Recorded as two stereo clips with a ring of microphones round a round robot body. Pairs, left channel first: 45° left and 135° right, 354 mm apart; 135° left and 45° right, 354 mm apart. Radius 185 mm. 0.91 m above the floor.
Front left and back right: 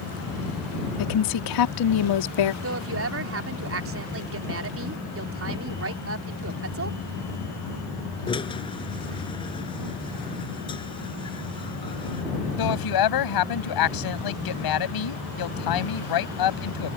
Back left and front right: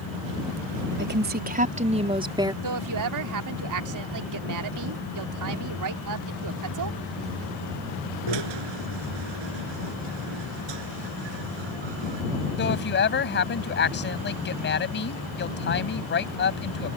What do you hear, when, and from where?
1.0 s a woman speaking: 15° left; by 2.5 s 35° left
2.6 s a woman speaking: 80° right
8.3 s a drill: 35° right
12.6 s a woman speaking: 75° left